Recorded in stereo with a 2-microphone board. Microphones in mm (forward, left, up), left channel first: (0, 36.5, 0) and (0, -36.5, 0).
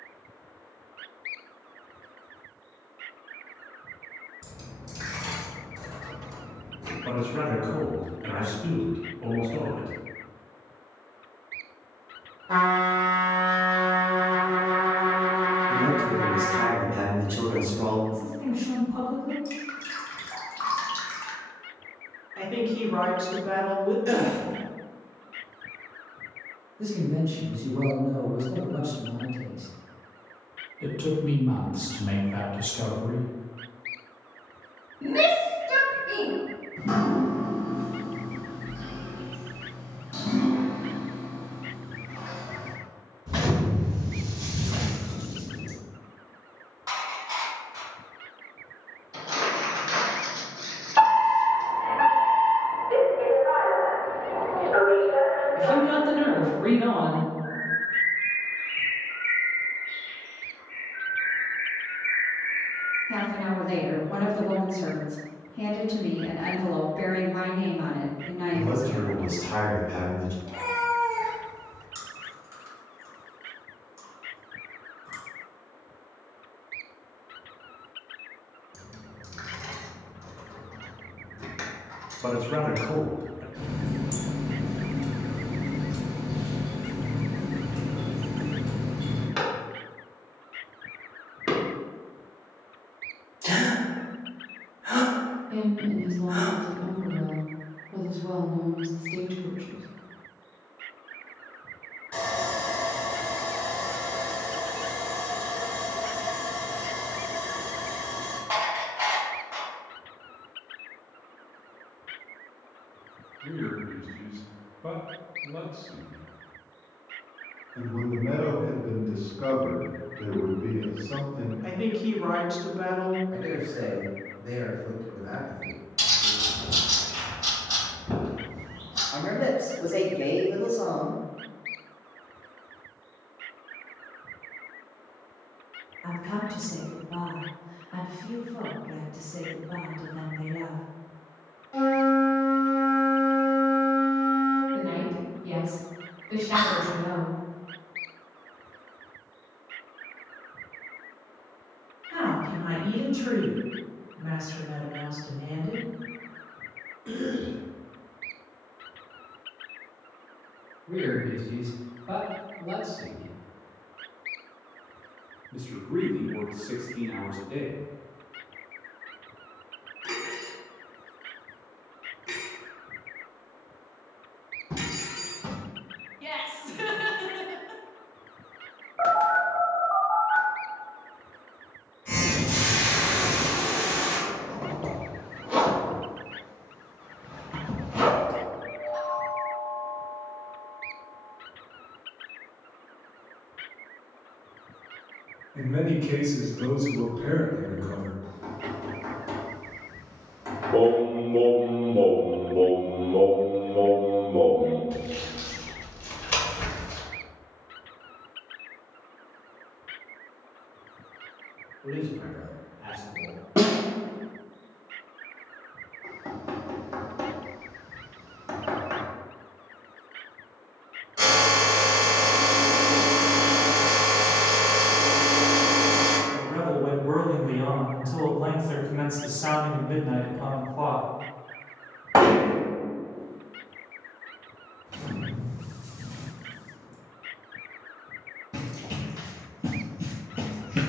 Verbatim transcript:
But it's rather cold, and I spooked almost all of it. Not everyone is tired of having the children scroll. Is this being shown publicly? I think he rides the battle with the people. This convention, as you well know, was never much to my taste. It took me months to make that discovery. Mister Pink! If you've got the nerve, read on. Half an hour later, one of the woman servants handed to me an envelope bearing my name on it, denying Not everyone is tired of having the... But it's rather cold. Him in his long-belted umbrella was as well known as the stagecoachers. Weird beasties, but let's see. And when the meadow had been discovered, there would be a something... I think he rides the battle. I dare say they are afflicted with apathy. On your lips was a gay little song. I've come to say goodbye, and few folk like to say goodbye to them they love. The night, yes. The shadows, no. How can I eat a tree? Master Meadowmouse demanded. Weird beasties, but let's see. Mister Greeley worked sixteen hours a day. Yes! In many cases, those who apparently recover. Bum, bum, bum, bum, bum, bum, bum. What is it, my brother? asked the bull. The revel went whirlingly on, until at length there commenced the sounding of midnight upon the clock.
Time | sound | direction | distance
4.4 | a dropped coin | 65° right (ahead or behind) | 1.4 m
7.0 | a man speaking | 15° right (ahead or behind) | 1.3 m
12.5 | a trumpet | 70° right (ahead or behind) | 0.9 m
15.7 | a man speaking | 25° right (ahead or behind) | 0.8 m
18.1 | a woman speaking | 40° right (ahead or behind) | 1.6 m
19.4 | dripping | 30° left (ahead or behind) | 0.6 m
22.4 | a woman speaking | 15° right (ahead or behind) | 0.6 m
24.1 | a gasp | 40° right (ahead or behind) | 0.7 m
26.8 | a man speaking | 40° right (ahead or behind) | 0.7 m
30.8 | a man speaking | 20° left (ahead or behind) | 0.9 m
35.0 | a shout | 45° right (ahead or behind) | 1.7 m
36.8 | dripping | 30° left (ahead or behind) | 1.2 m
43.3 | an explosion | 65° right (ahead or behind) | 1.6 m
46.9 | dishes clattering | 60° right (ahead or behind) | 1.5 m
49.1 | crumpling | 65° right (ahead or behind) | 0.8 m
51.0 | a fire alarm | 25° right (ahead or behind) | 1.9 m
55.5 | a woman speaking | 5° left (ahead or behind) | 1.0 m
57.4 | a bird | 15° left (ahead or behind) | 1.2 m
63.1 | a woman speaking | 35° left (ahead or behind) | 1.3 m
68.5 | a man speaking | 30° left (ahead or behind) | 1.0 m
70.4 | a cat meowing | 65° right (ahead or behind) | 1.5 m
72.0 | chewing | 40° right (ahead or behind) | 0.8 m
78.7 | a dropped coin | 40° right (ahead or behind) | 0.7 m
82.2 | a man speaking | 30° right (ahead or behind) | 0.7 m
83.5 | a running tap | 65° right (ahead or behind) | 1.5 m
89.4 | a clap | centre (ahead or behind) | 0.9 m
93.4 | a gasp | 40° right (ahead or behind) | 1.4 m
95.5 | a woman speaking | 20° right (ahead or behind) | 0.6 m
102.1 | sawing | 20° left (ahead or behind) | 0.8 m
108.5 | dishes clattering | 35° right (ahead or behind) | 0.7 m
113.4 | a man speaking | 30° right (ahead or behind) | 0.7 m
117.8 | a man speaking | 25° right (ahead or behind) | 1.2 m
121.6 | a woman speaking | centre (ahead or behind) | 0.5 m
123.3 | a man speaking | 50° right (ahead or behind) | 1.4 m
126.0 | a bird | 50° right (ahead or behind) | 1.8 m
129.1 | a man speaking | 30° left (ahead or behind) | 0.6 m
136.0 | a woman speaking | 25° left (ahead or behind) | 1.0 m
141.7 | a flute | 40° left (ahead or behind) | 0.7 m
144.7 | a woman speaking | 50° right (ahead or behind) | 1.7 m
146.5 | whispering | 50° right (ahead or behind) | 1.7 m
152.1 | a woman speaking | 45° right (ahead or behind) | 1.7 m
157.1 | a cough | 20° right (ahead or behind) | 1.6 m
160.9 | a man speaking | 45° right (ahead or behind) | 1.7 m
165.5 | a man speaking | 15° right (ahead or behind) | 0.8 m
170.0 | cutlery clinking | 60° right (ahead or behind) | 0.8 m
174.7 | footsteps | 40° right (ahead or behind) | 1.3 m
176.2 | laughter | 5° left (ahead or behind) | 0.7 m
179.0 | a phone buzzing | 25° left (ahead or behind) | 0.8 m
182.5 | frying | 25° left (ahead or behind) | 0.9 m
184.3 | a zipper | 20° right (ahead or behind) | 0.7 m
188.7 | a chime | 45° right (ahead or behind) | 1.4 m
195.5 | a man speaking | 55° right (ahead or behind) | 1.6 m
198.2 | knocking | 50° right (ahead or behind) | 0.9 m
200.7 | singing | 35° right (ahead or behind) | 1.3 m
204.9 | sawing | 25° left (ahead or behind) | 0.6 m
211.8 | a man speaking | 45° right (ahead or behind) | 1.4 m
213.6 | a snare drum | 35° right (ahead or behind) | 1.3 m
216.0 | knocking | 45° right (ahead or behind) | 0.5 m
221.2 | a drill | 60° right (ahead or behind) | 1.2 m
226.3 | a man speaking | 20° left (ahead or behind) | 0.8 m
232.1 | hammering | 65° right (ahead or behind) | 1.5 m
234.9 | an explosion | 50° right (ahead or behind) | 0.8 m
238.5 | running footsteps | 65° right (ahead or behind) | 1.5 m